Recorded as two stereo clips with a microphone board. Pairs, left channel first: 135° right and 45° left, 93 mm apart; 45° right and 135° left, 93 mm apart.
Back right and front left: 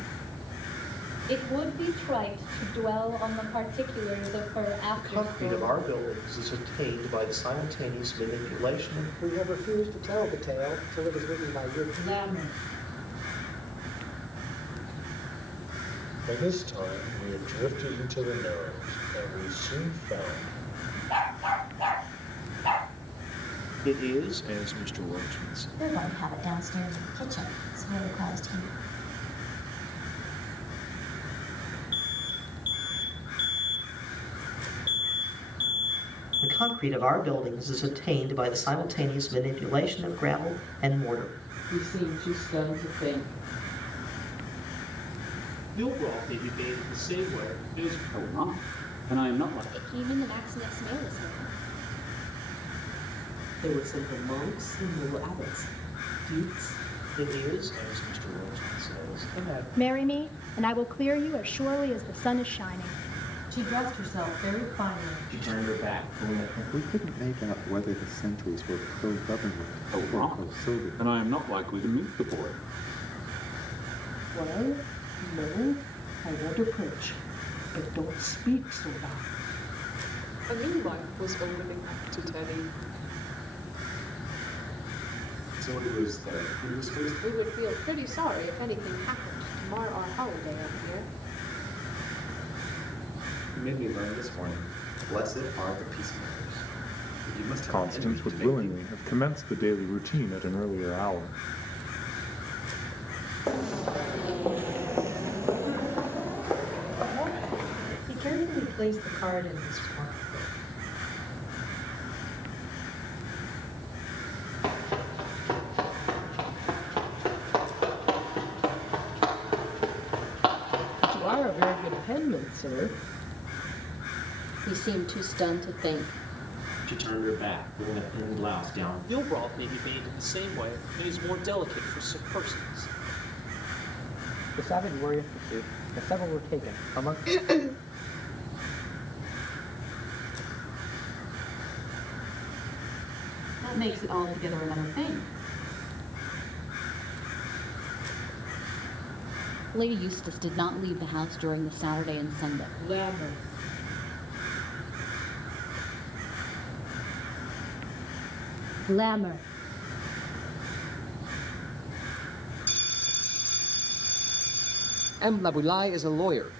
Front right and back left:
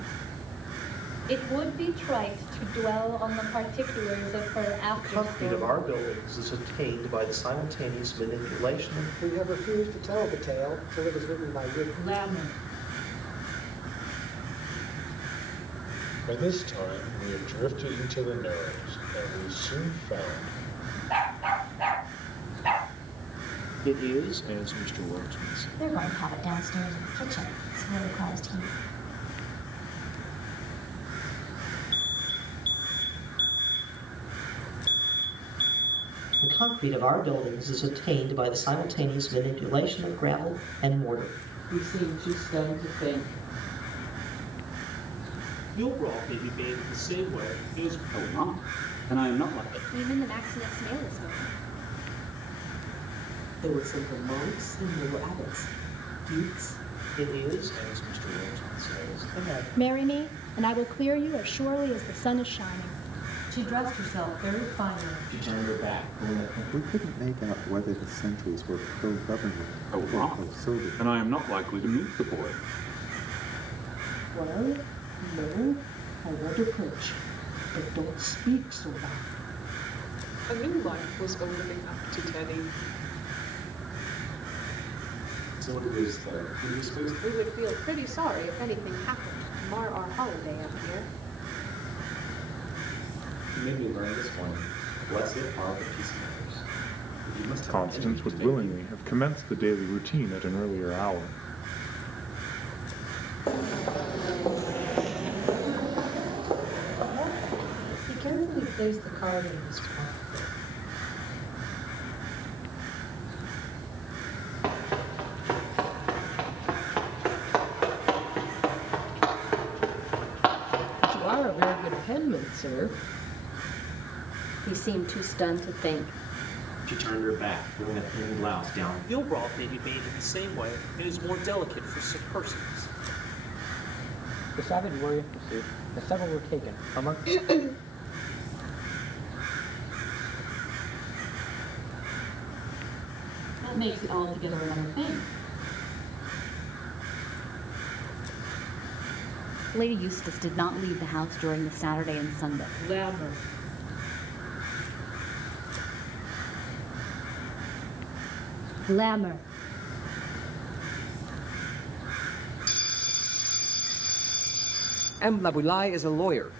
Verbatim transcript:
It would be trite to dwell on the particulars of her after-story. The comforting of our buildings is attained by the simultaneous manipulation. We have refused to tell the tale till it is written by your glamour. By this time, we had drifted into the Narrows, and we soon found it is as Mister Roachman said. We're going to have it downstairs in the kitchen, so it requires time. The concrete of our buildings is attained by the simultaneous manipulation of gravel and mortar. You seem too stunned to think. Your broth may be made the same way as... Oh, not. And I am not like it. Even the Maximus Malus way. There were simple monks and there were abbots. Dukes. It is, as Mister Roachman says, a magic. Marry me, and I will clear you as surely as the sun is shining. She dressed herself very finely. She turned her back to look at him. We couldn't make out whether the sentries were pro-government oh, or pro-Soviet. And I am not likely to meet the boy. Well, no, I won't approach. But don't speak so loud. A new life was opening up to Teddy. So it was like he was supposed to... We would feel pretty sorry if anything happened to mar our holiday out here. You made me learn this morning, blessed are the peacemakers. But you must Constance would willingly have commenced the daily routine at an earlier hour. He carefully placed the card in his pocketbook. You are a very good penman, sir. You seem too stunned to think. She turned her back, pulling a thin blouse down. Veal broth may be made in the same way and is more delicate for sick persons. The savage warriors pursued, and several were taken, among... That makes it altogether another thing. Lady Eustace did not leave the house during the Saturday and Sunday. Glamour. Glamour. M. Laboulie is a lawyer.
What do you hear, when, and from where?
1.3 s a woman speaking: 50° left, 5 m
5.0 s a man speaking: 70° left, 4 m
9.2 s a man speaking: 80° left, 3.5 m
11.9 s a woman speaking: 10° left, 9 m
16.3 s a man speaking: 10° right, 3.5 m
21.1 s a dog barking: 60° left, 5 m
23.9 s a man speaking: 50° right, 1.4 m
25.8 s a woman speaking: 5° right, 5 m
31.9 s an alarm: 110° left, 1.3 m
36.4 s a man speaking: 115° left, 5 m
41.7 s a woman speaking: 65° left, 7.5 m
45.8 s a man speaking: 80° left, 7.5 m
48.1 s a man speaking: 20° left, 1.8 m
49.7 s a woman speaking: 30° left, 2.0 m
53.6 s a woman speaking: 70° left, 6.5 m
57.2 s a man speaking: 70° left, 3.5 m
59.8 s a woman speaking: 60° right, 1.1 m
63.5 s a woman speaking: 80° left, 4 m
65.3 s a man speaking: 85° left, 6.5 m
66.7 s a man speaking: 155° left, 1.1 m
69.9 s a man speaking: 65° left, 1.6 m
74.3 s a woman speaking: 140° left, 1.7 m
80.5 s a woman speaking: 10° right, 3 m
85.6 s a man speaking: 100° left, 5 m
87.2 s a woman speaking: 75° left, 2 m
93.6 s a man speaking: 95° left, 8 m
97.7 s a man speaking: 100° right, 0.7 m
103.5 s footsteps: 40° right, 2.5 m; by 108.0 s 120° left, 4 m
108.1 s a woman speaking: 95° left, 7.5 m
114.6 s running footsteps: 70° left, 4.5 m; by 122.0 s 15° left, 4 m
121.0 s a woman speaking: 65° right, 1.0 m
124.7 s a woman speaking: 20° left, 1.4 m
126.9 s a man speaking: 30° left, 7 m
129.1 s a man speaking: 10° left, 2 m
134.6 s a man speaking: 80° right, 0.8 m
137.3 s throat clearing: 50° right, 0.6 m
143.6 s a woman speaking: 110° left, 7.5 m
149.7 s a woman speaking: 20° left, 1.0 m
152.8 s a woman speaking: 60° left, 3 m
158.9 s a woman speaking: 85° left, 0.8 m
162.7 s a bell: 65° right, 2.5 m
165.2 s a man speaking: 15° left, 0.5 m